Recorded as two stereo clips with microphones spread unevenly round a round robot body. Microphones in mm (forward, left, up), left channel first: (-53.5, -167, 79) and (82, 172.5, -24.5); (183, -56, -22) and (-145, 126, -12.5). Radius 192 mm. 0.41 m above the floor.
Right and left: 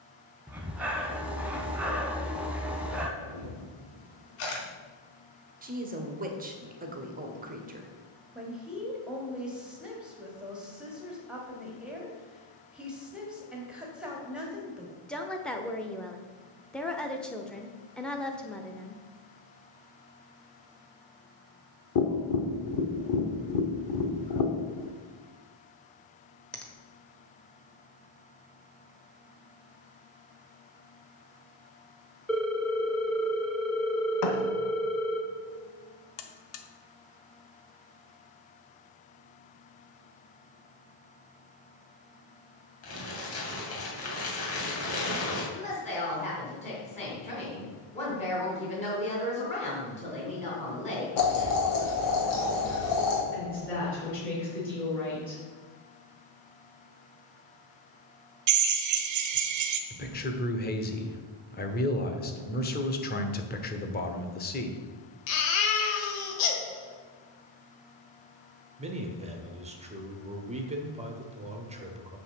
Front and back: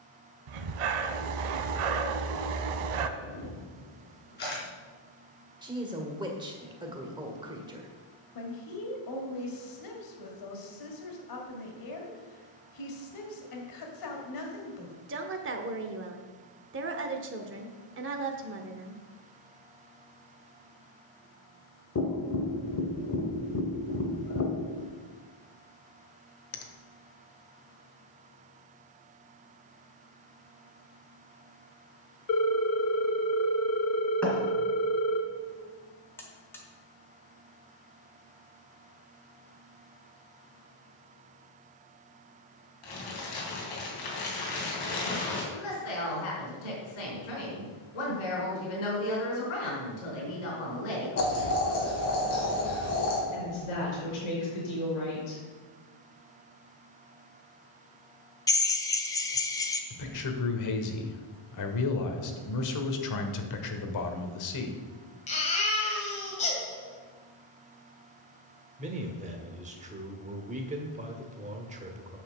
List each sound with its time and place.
0.5 s breathing: 155° left, 0.8 m
3.2 s a camera shutter: 95° right, 4 m
5.6 s a woman speaking: 75° left, 1.5 m
8.3 s a woman speaking: 10° right, 2.5 m
15.1 s a woman speaking: 135° left, 0.8 m
21.9 s tapping: 70° right, 1.4 m
26.5 s a finger snap: 15° right, 1.3 m
32.3 s a ringtone: 10° right, 1.0 m
34.2 s a thud: 115° right, 2.5 m
36.2 s a buzzer: 105° right, 1.0 m
42.8 s crumpling: 55° right, 3.5 m
45.5 s a woman speaking: 35° right, 4 m
51.2 s boiling: 85° right, 3.5 m
53.3 s a woman speaking: 40° right, 5 m
58.5 s a drill: 50° left, 0.8 m
59.9 s a man speaking: 40° right, 1.3 m
65.3 s a baby crying: 100° right, 1.9 m
68.8 s a man speaking: 90° left, 1.4 m